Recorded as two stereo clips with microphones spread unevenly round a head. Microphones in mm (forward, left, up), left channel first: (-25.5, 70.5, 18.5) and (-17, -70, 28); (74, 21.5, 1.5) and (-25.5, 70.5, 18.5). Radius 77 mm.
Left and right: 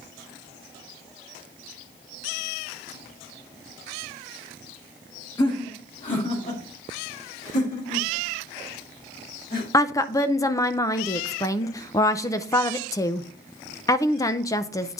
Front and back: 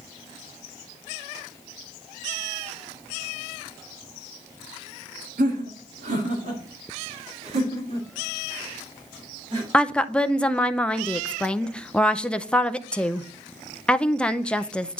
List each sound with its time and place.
5.4 s laughter: 155° left, 1.4 m; by 9.6 s 115° left, 3.5 m
9.7 s a woman speaking: 40° left, 0.5 m